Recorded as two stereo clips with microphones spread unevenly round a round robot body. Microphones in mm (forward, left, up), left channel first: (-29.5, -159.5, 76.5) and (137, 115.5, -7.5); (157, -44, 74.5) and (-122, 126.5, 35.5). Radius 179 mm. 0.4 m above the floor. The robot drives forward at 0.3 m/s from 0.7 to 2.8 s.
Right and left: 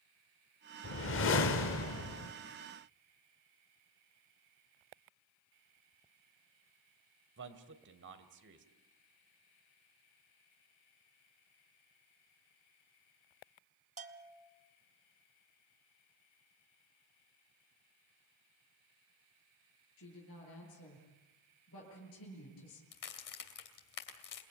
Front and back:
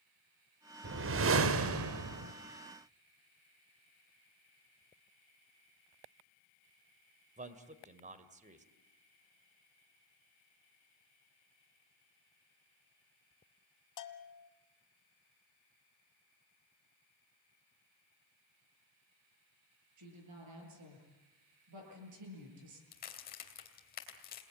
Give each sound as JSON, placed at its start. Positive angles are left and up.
{"t": 0.8, "sound": "a whoosh", "azimuth_deg": 180, "distance_m": 1.2}
{"t": 7.4, "sound": "a man speaking", "azimuth_deg": 90, "distance_m": 2.0}
{"t": 14.0, "sound": "a bell", "azimuth_deg": -5, "distance_m": 1.8}
{"t": 20.0, "sound": "a woman speaking", "azimuth_deg": -175, "distance_m": 10.0}
{"t": 22.9, "sound": "a crack", "azimuth_deg": -95, "distance_m": 3.0}